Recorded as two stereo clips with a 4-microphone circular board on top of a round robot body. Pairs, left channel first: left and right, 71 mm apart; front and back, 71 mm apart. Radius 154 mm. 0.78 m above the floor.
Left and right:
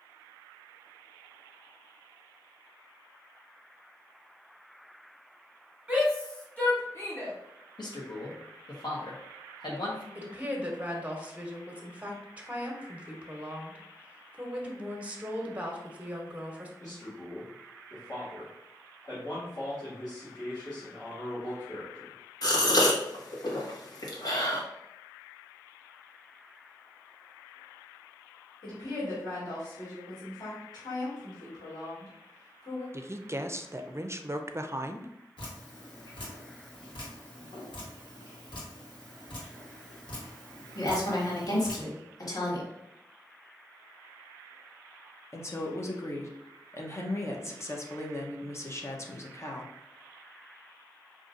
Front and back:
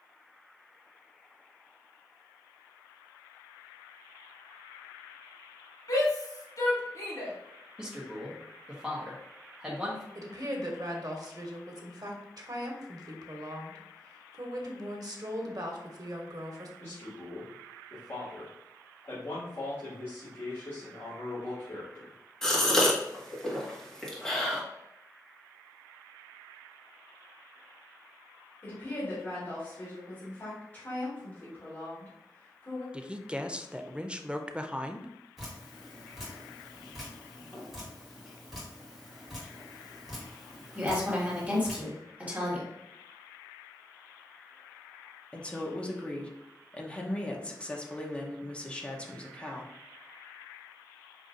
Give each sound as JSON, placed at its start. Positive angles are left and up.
{"t": 5.9, "sound": "a shout", "azimuth_deg": -5, "distance_m": 1.7}
{"t": 7.8, "sound": "a man speaking", "azimuth_deg": 100, "distance_m": 1.1}
{"t": 10.2, "sound": "a woman speaking", "azimuth_deg": -160, "distance_m": 1.0}
{"t": 16.8, "sound": "a man speaking", "azimuth_deg": 45, "distance_m": 1.9}
{"t": 22.4, "sound": "a gasp", "azimuth_deg": 85, "distance_m": 1.4}
{"t": 28.6, "sound": "a woman speaking", "azimuth_deg": 55, "distance_m": 2.0}
{"t": 32.9, "sound": "a woman speaking", "azimuth_deg": -115, "distance_m": 0.6}
{"t": 35.4, "sound": "dripping", "azimuth_deg": 95, "distance_m": 1.5}
{"t": 40.8, "sound": "a woman speaking", "azimuth_deg": 115, "distance_m": 2.0}
{"t": 45.3, "sound": "a woman speaking", "azimuth_deg": 70, "distance_m": 1.0}